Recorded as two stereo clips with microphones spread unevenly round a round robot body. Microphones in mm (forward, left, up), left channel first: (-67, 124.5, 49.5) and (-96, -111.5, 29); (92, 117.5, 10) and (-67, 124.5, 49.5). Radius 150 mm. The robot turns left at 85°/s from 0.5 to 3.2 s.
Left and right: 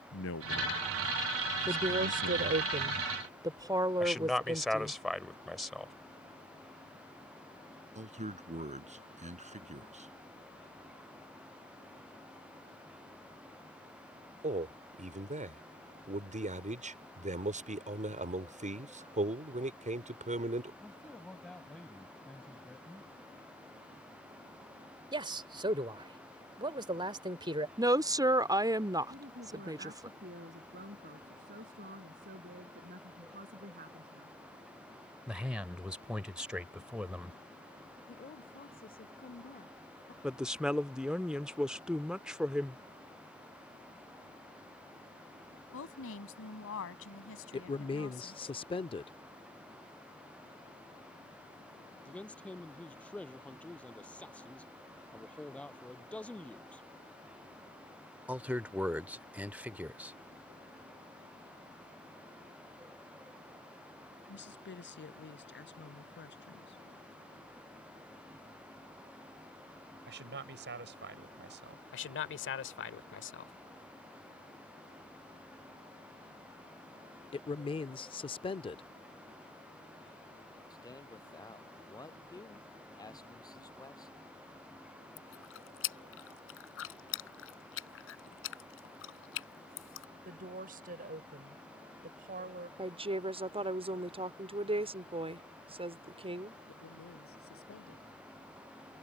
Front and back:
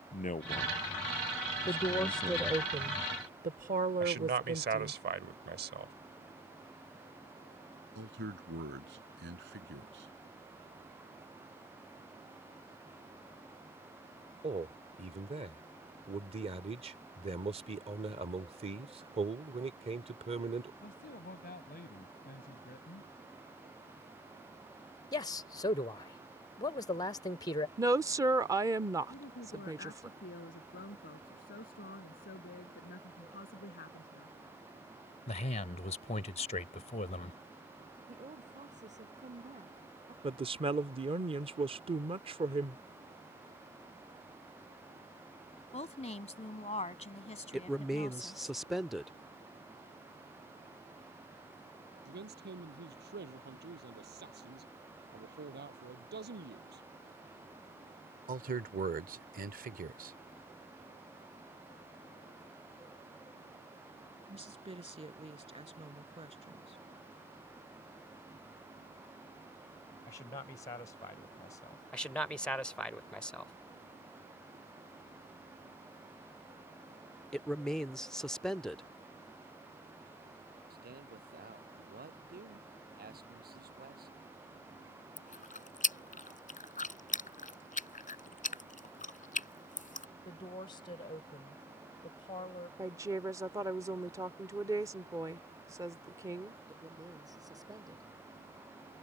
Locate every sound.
0.1 s a man speaking: 35° left; by 2.7 s 150° right
1.7 s a woman speaking: 30° right; by 5.0 s 160° right
4.0 s a man speaking: 175° left
8.0 s a man speaking: 155° right
14.4 s a man speaking: 125° right
20.8 s a man speaking: 5° right
25.1 s a man speaking: 40° right
27.8 s a woman speaking: 110° right
29.1 s a woman speaking: 35° right
35.3 s a man speaking: 15° right
38.1 s a woman speaking: 135° left
40.2 s a woman speaking: 165° right
45.7 s a woman speaking: 40° left
47.5 s a man speaking: 50° left
52.0 s a man speaking: 170° left
58.3 s a man speaking: 175° right
64.3 s a woman speaking: 125° left
70.1 s a man speaking: 65° right
71.9 s a man speaking: 65° left
77.3 s a man speaking: 40° left
80.7 s a man speaking: 155° left
85.2 s chewing: 35° left
90.2 s a woman speaking: 50° right
92.8 s a woman speaking: 105° right
96.7 s a man speaking: 110° left